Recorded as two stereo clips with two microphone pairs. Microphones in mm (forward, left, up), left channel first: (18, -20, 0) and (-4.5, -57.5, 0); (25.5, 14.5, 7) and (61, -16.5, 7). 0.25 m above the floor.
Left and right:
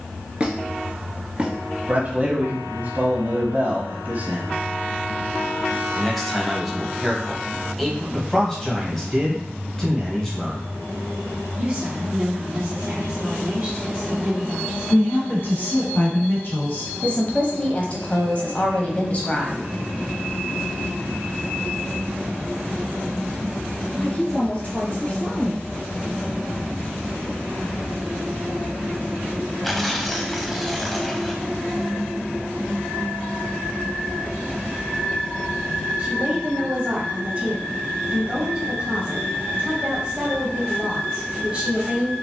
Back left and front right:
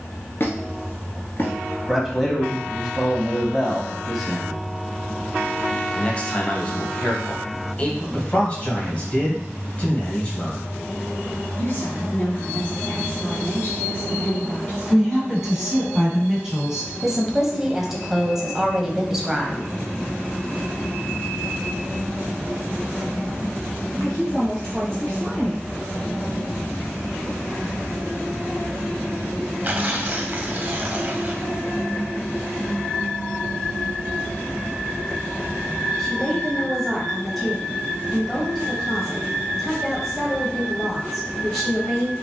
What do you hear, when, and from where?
0.4 s a squeak: 175° left, 1.3 m
1.9 s a man speaking: 125° right, 1.3 m
6.0 s a man speaking: 140° left, 1.1 m
8.0 s a man speaking: 130° left, 1.2 m
11.6 s a woman speaking: 175° left, 1.9 m
14.9 s a woman speaking: 35° left, 1.9 m
17.0 s a woman speaking: 30° left, 1.1 m
23.9 s a woman speaking: 75° left, 1.3 m
29.6 s tearing paper: 30° right, 0.7 m
36.0 s a woman speaking: 135° right, 1.2 m